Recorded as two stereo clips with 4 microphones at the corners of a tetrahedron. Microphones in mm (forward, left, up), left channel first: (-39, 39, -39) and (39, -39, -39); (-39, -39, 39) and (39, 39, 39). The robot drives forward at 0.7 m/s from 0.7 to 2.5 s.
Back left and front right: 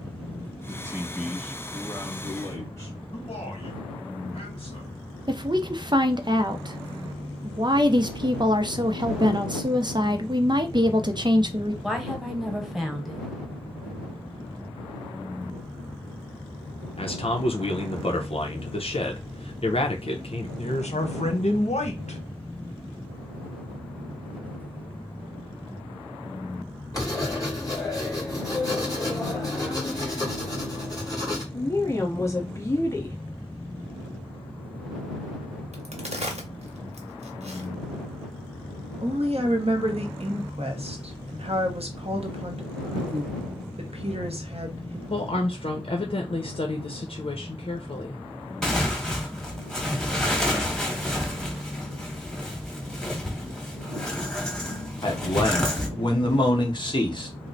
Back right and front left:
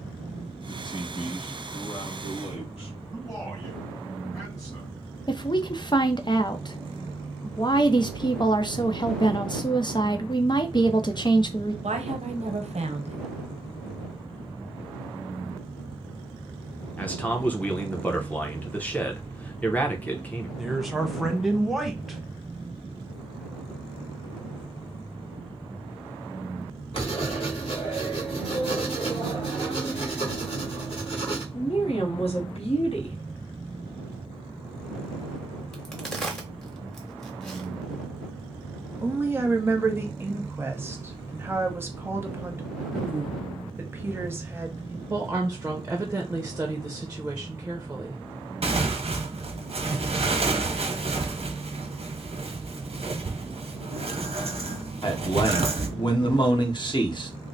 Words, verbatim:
T Vs around the lakes. Who are you? Answer. If we can find out why these people are so hell-bent on suicide, we might be able to change the... Why have I never found it? As Tom was wheeling the butterfly into the shed, Eradicate came. There's our friend in white. Miriam was a beauty. Only I remember the inquest and how I was called upon to prove that Peters had... Well, Armstrong evidently studied the situation carefully. At length, when the moaning ceased,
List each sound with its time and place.
0.7 s a man speaking: 95° right, 0.5 m; by 3.0 s 160° right, 1.4 m
3.1 s a man speaking: 165° left, 1.8 m
5.3 s a woman speaking: 90° right, 0.5 m
11.8 s a woman speaking: 45° left, 0.9 m
17.0 s a man speaking: 150° left, 0.6 m
20.6 s a man speaking: 135° left, 0.9 m
26.9 s writing: 165° right, 1.6 m
31.5 s a woman speaking: 160° right, 1.0 m
35.7 s a crack: 50° right, 0.9 m
39.0 s a woman speaking: 25° right, 0.8 m
45.1 s a woman speaking: 115° left, 0.6 m
48.6 s tearing paper: 50° left, 0.8 m
55.0 s a man speaking: straight behind, 0.9 m